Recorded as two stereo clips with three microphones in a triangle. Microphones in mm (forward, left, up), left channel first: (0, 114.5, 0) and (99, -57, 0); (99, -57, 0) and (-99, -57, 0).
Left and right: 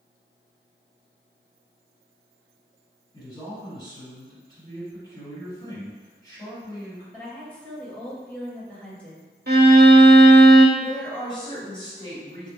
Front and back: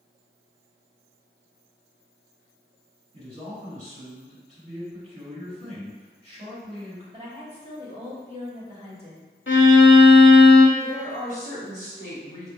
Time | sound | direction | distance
3.1 | a man speaking | 175° left | 1.9 m
7.1 | a woman speaking | 160° right | 1.1 m
9.5 | a violin | 25° right | 0.6 m
10.8 | a woman speaking | 175° left | 1.4 m